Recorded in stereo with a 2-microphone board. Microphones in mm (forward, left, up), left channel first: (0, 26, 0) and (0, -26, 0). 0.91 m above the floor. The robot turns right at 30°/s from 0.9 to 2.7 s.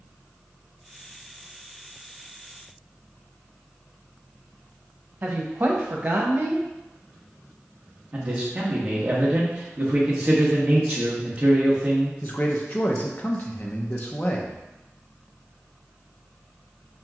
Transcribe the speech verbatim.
Have you quite forgotten me? And this can be made evident if we consider the nature of material things. His greatest joys had come to him in this way.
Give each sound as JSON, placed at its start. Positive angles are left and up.
{"t": 5.2, "sound": "a woman speaking", "side_deg": -40, "distance_m": 0.7}
{"t": 8.1, "sound": "a man speaking", "side_deg": -25, "distance_m": 1.0}
{"t": 12.2, "sound": "a man speaking", "side_deg": 30, "distance_m": 0.6}